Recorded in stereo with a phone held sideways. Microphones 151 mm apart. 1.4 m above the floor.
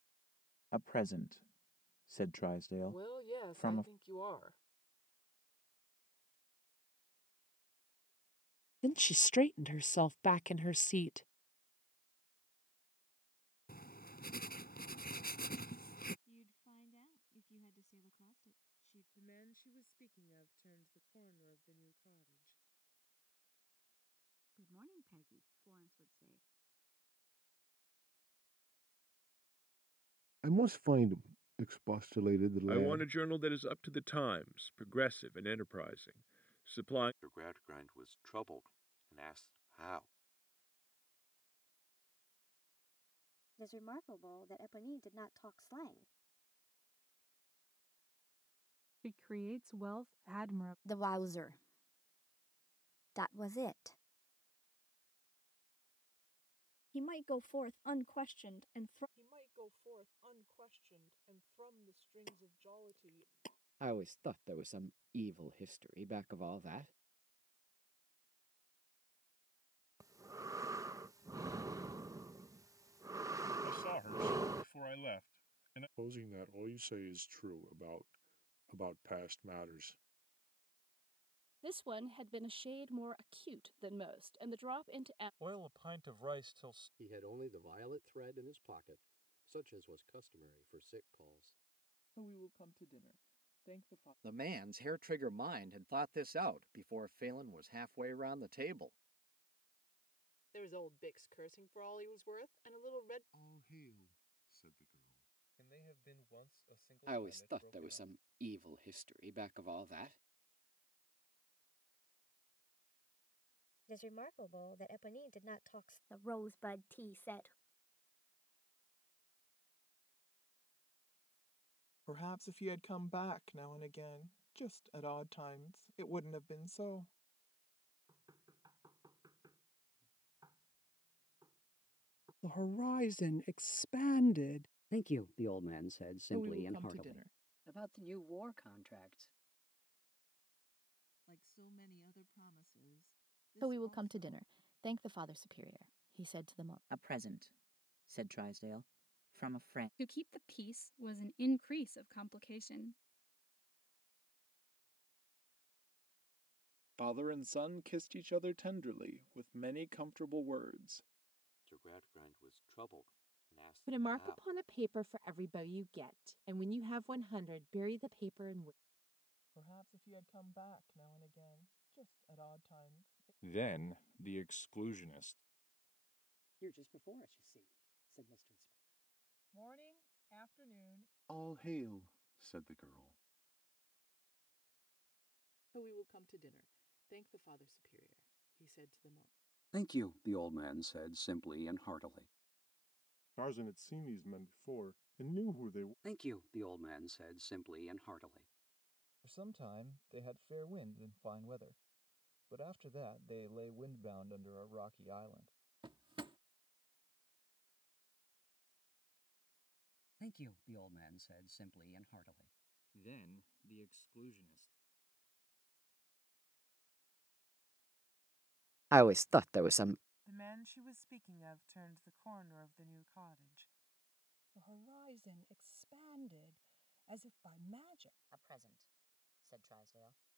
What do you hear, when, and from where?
0.7 s a man speaking: 65° left (ahead or behind)
2.9 s a woman speaking: 35° left (ahead or behind)
8.8 s a woman speaking: 55° left (ahead or behind)
13.7 s writing: 80° left
16.3 s a woman speaking: 50° left (ahead or behind)
19.1 s a woman speaking: 65° left (ahead or behind)
24.6 s a woman speaking: 15° right (ahead or behind)
30.4 s a man speaking: 75° right (ahead or behind)
32.7 s a man speaking: 10° left (ahead or behind)
37.2 s a man speaking: 5° left (ahead or behind)
43.6 s a woman speaking: 25° left (ahead or behind)
49.0 s a woman speaking: 5° right (ahead or behind)
50.9 s a woman speaking: 20° left (ahead or behind)
56.9 s a woman speaking: 60° left (ahead or behind)
59.2 s a woman speaking: 45° right (ahead or behind)
62.3 s a pop: 60° left (ahead or behind)
63.8 s a man speaking: 55° right (ahead or behind)
70.0 s breathing: 20° right (ahead or behind)
73.6 s a man speaking: 70° left (ahead or behind)
76.0 s a man speaking: 70° right (ahead or behind)
81.6 s a woman speaking: 35° right (ahead or behind)
85.4 s a man speaking: 30° right (ahead or behind)
87.0 s a man speaking: 70° right (ahead or behind)
92.2 s a woman speaking: 55° left (ahead or behind)
94.2 s a man speaking: 75° right (ahead or behind)
100.5 s a woman speaking: 65° left (ahead or behind)
103.3 s a man speaking: 85° left
105.6 s a man speaking: 85° left
107.1 s a man speaking: 65° right (ahead or behind)
113.9 s a woman speaking: 65° left (ahead or behind)
116.1 s a woman speaking: 15° left (ahead or behind)
122.1 s a woman speaking: 40° left (ahead or behind)
128.1 s knocking: 25° right (ahead or behind)
132.4 s a woman speaking: 60° left (ahead or behind)
134.9 s a man speaking: 55° left (ahead or behind)
136.3 s a woman speaking: 60° right (ahead or behind)
137.7 s a man speaking: 5° left (ahead or behind)
141.3 s a woman speaking: 75° left (ahead or behind)
143.6 s a woman speaking: 30° right (ahead or behind)
146.9 s a man speaking: 80° right
150.0 s a woman speaking: 85° left
157.0 s a man speaking: 65° right (ahead or behind)
161.7 s a man speaking: 40° left (ahead or behind)
163.9 s a woman speaking: 35° right (ahead or behind)
169.6 s a woman speaking: 40° left (ahead or behind)
173.4 s a man speaking: 55° left (ahead or behind)
176.6 s a man speaking: 65° left (ahead or behind)
179.5 s a woman speaking: 10° left (ahead or behind)
181.3 s a man speaking: 10° left (ahead or behind)
185.7 s a woman speaking: 75° left (ahead or behind)
189.7 s a man speaking: 30° left (ahead or behind)
193.4 s a man speaking: 55° left (ahead or behind)
196.0 s a man speaking: 5° left (ahead or behind)
199.2 s a man speaking: 40° right (ahead or behind)
205.8 s a drawer: 35° right (ahead or behind)
210.2 s a man speaking: 85° left
212.9 s a man speaking: 55° left (ahead or behind)
218.9 s a man speaking: 15° right (ahead or behind)
220.3 s a woman speaking: 15° right (ahead or behind)
224.6 s a woman speaking: 40° right (ahead or behind)
228.3 s a man speaking: 25° right (ahead or behind)